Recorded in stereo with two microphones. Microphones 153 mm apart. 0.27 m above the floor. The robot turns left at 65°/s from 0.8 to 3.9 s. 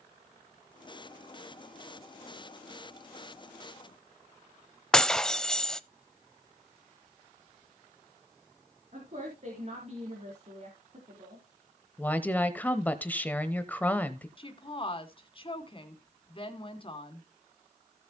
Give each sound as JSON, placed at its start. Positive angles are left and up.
{"t": 4.9, "sound": "breaking glass", "side_deg": 5, "distance_m": 0.5}
{"t": 8.9, "sound": "a woman speaking", "side_deg": -50, "distance_m": 3.5}
{"t": 12.0, "sound": "a woman speaking", "side_deg": 10, "distance_m": 0.9}
{"t": 14.4, "sound": "a woman speaking", "side_deg": 35, "distance_m": 2.5}